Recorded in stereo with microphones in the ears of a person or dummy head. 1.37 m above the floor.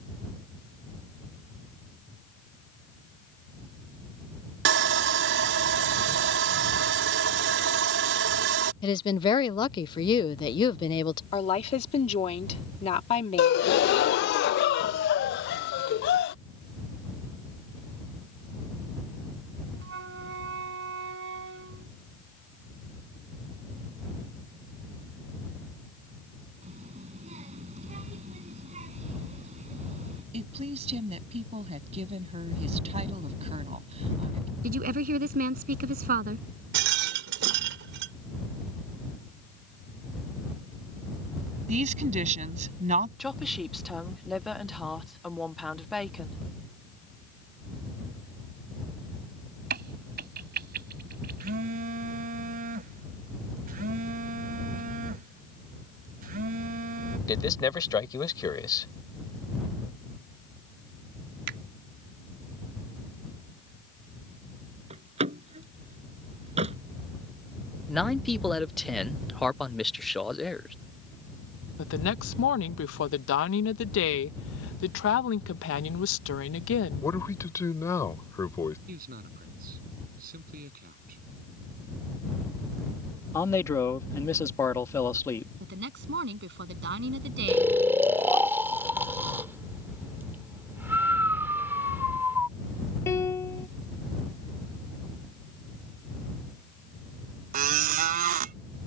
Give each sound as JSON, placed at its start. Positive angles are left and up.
{"t": 4.7, "sound": "sawing", "side_deg": -65}
{"t": 8.8, "sound": "a woman speaking", "side_deg": 25}
{"t": 11.3, "sound": "a woman speaking", "side_deg": 35}
{"t": 13.4, "sound": "a gasp", "side_deg": 60}
{"t": 19.8, "sound": "a flute", "side_deg": -80}
{"t": 26.6, "sound": "a child speaking", "side_deg": -40}
{"t": 30.3, "sound": "a woman speaking", "side_deg": -40}
{"t": 34.6, "sound": "a woman speaking", "side_deg": -45}
{"t": 36.7, "sound": "a rattle", "side_deg": -60}
{"t": 41.7, "sound": "a woman speaking", "side_deg": -45}
{"t": 43.2, "sound": "a woman speaking", "side_deg": 0}
{"t": 49.7, "sound": "a crack", "side_deg": -60}
{"t": 51.4, "sound": "a phone buzzing", "side_deg": -45}
{"t": 57.3, "sound": "a man speaking", "side_deg": 20}
{"t": 61.5, "sound": "a finger snap", "side_deg": -60}
{"t": 64.9, "sound": "a door slam", "side_deg": -35}
{"t": 67.9, "sound": "a man speaking", "side_deg": 0}
{"t": 71.8, "sound": "a woman speaking", "side_deg": 80}
{"t": 77.0, "sound": "a man speaking", "side_deg": 20}
{"t": 78.9, "sound": "a man speaking", "side_deg": -55}
{"t": 83.3, "sound": "a man speaking", "side_deg": 15}
{"t": 85.6, "sound": "a woman speaking", "side_deg": -70}
{"t": 87.5, "sound": "snoring", "side_deg": -15}
{"t": 93.1, "sound": "a piano", "side_deg": 20}
{"t": 97.5, "sound": "a squeak", "side_deg": -45}